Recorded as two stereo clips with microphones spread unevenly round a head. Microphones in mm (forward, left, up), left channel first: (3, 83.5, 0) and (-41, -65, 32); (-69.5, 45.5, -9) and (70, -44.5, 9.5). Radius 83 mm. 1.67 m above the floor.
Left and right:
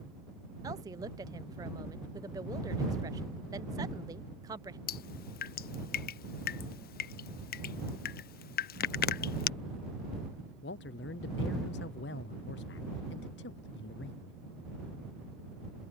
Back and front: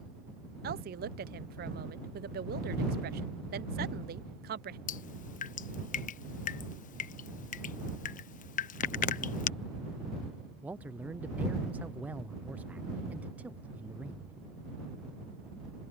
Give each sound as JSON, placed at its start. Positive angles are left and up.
{"t": 0.6, "sound": "a woman speaking", "azimuth_deg": -45}
{"t": 4.9, "sound": "dripping", "azimuth_deg": 105}
{"t": 10.6, "sound": "a man speaking", "azimuth_deg": 45}